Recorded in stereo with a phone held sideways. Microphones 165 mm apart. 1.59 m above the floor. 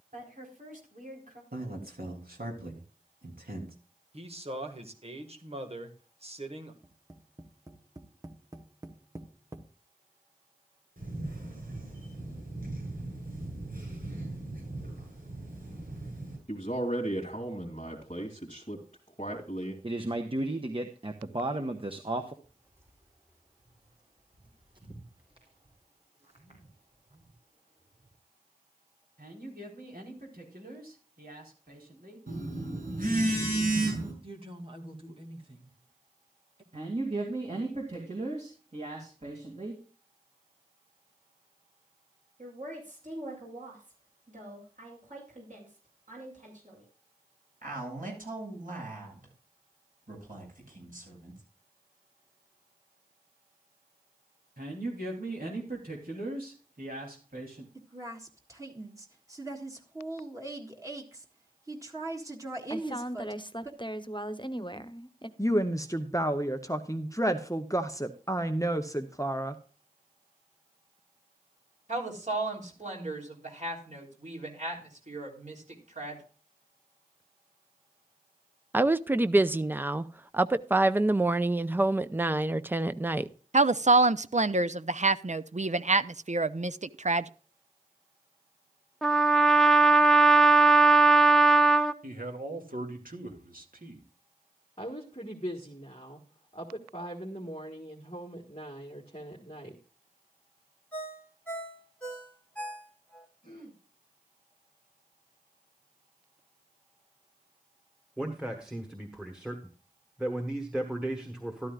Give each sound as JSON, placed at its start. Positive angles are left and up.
{"t": 0.1, "sound": "a woman speaking", "side_deg": -60, "distance_m": 4.0}
{"t": 1.5, "sound": "a man speaking", "side_deg": -75, "distance_m": 3.5}
{"t": 4.1, "sound": "a man speaking", "side_deg": -40, "distance_m": 1.7}
{"t": 6.8, "sound": "tapping", "side_deg": -20, "distance_m": 1.1}
{"t": 11.0, "sound": "a camera shutter", "side_deg": -65, "distance_m": 7.5}
{"t": 16.5, "sound": "a man speaking", "side_deg": 50, "distance_m": 2.5}
{"t": 19.8, "sound": "a man speaking", "side_deg": -35, "distance_m": 0.9}
{"t": 22.4, "sound": "footsteps", "side_deg": -15, "distance_m": 4.0}
{"t": 29.2, "sound": "a man speaking", "side_deg": -85, "distance_m": 4.5}
{"t": 32.3, "sound": "a phone buzzing", "side_deg": -65, "distance_m": 6.5}
{"t": 34.2, "sound": "a woman speaking", "side_deg": -35, "distance_m": 2.5}
{"t": 36.7, "sound": "a man speaking", "side_deg": -45, "distance_m": 2.5}
{"t": 42.4, "sound": "a woman speaking", "side_deg": -55, "distance_m": 8.0}
{"t": 47.6, "sound": "a man speaking", "side_deg": -65, "distance_m": 7.5}
{"t": 54.6, "sound": "a man speaking", "side_deg": -70, "distance_m": 3.5}
{"t": 57.8, "sound": "a woman speaking", "side_deg": -20, "distance_m": 1.7}
{"t": 62.7, "sound": "a woman speaking", "side_deg": 30, "distance_m": 0.9}
{"t": 65.4, "sound": "a woman speaking", "side_deg": 20, "distance_m": 0.8}
{"t": 71.9, "sound": "a woman speaking", "side_deg": -50, "distance_m": 3.5}
{"t": 78.7, "sound": "a woman speaking", "side_deg": -15, "distance_m": 0.5}
{"t": 83.5, "sound": "a woman speaking", "side_deg": -50, "distance_m": 0.5}
{"t": 89.0, "sound": "a trumpet", "side_deg": 0, "distance_m": 0.6}
{"t": 92.0, "sound": "a man speaking", "side_deg": -65, "distance_m": 2.0}
{"t": 94.8, "sound": "a woman speaking", "side_deg": 40, "distance_m": 1.7}
{"t": 100.9, "sound": "a ringtone", "side_deg": 5, "distance_m": 3.0}
{"t": 103.4, "sound": "throat clearing", "side_deg": -75, "distance_m": 6.5}
{"t": 108.2, "sound": "a man speaking", "side_deg": -5, "distance_m": 1.3}